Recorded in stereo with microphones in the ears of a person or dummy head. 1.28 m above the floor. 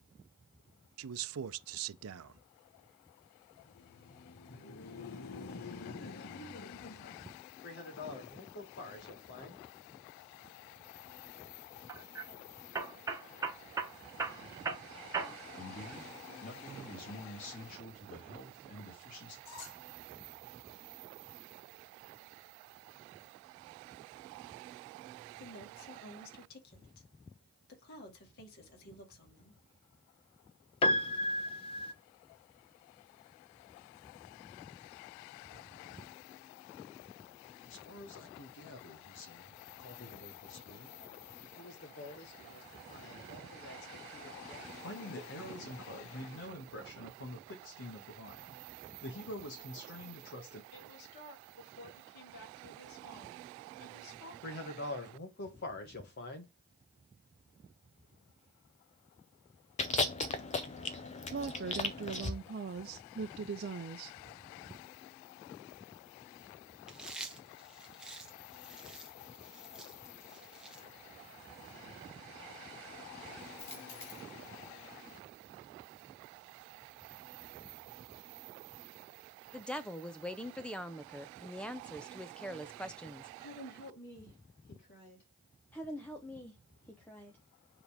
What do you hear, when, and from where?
1.0 s a man speaking: 75° right (ahead or behind), 0.6 m
3.6 s laughter: 50° left (ahead or behind), 1.1 m
7.6 s a man speaking: 60° left (ahead or behind), 2 m
11.9 s hammering: 10° right (ahead or behind), 0.9 m
15.6 s a man speaking: 45° left (ahead or behind), 3.5 m
19.4 s a squeak: 80° left, 2.5 m
25.4 s a woman speaking: 55° left (ahead or behind), 2 m
30.8 s a piano: 30° left (ahead or behind), 0.7 m
37.6 s a man speaking: 60° left (ahead or behind), 1.4 m
41.6 s a man speaking: 55° left (ahead or behind), 1.0 m
44.8 s a man speaking: 70° left (ahead or behind), 1.4 m
50.7 s a woman speaking: 60° left (ahead or behind), 3.5 m
54.4 s a man speaking: 55° left (ahead or behind), 1.6 m
59.8 s chewing: 35° left (ahead or behind), 0.7 m
61.3 s a woman speaking: 45° right (ahead or behind), 0.5 m
66.9 s chewing: centre (ahead or behind), 0.7 m
73.6 s a dropped coin: 20° left (ahead or behind), 3.5 m
79.5 s a woman speaking: 5° left (ahead or behind), 0.6 m
83.4 s a woman speaking: 60° left (ahead or behind), 4 m
85.7 s a woman speaking: 10° left (ahead or behind), 0.9 m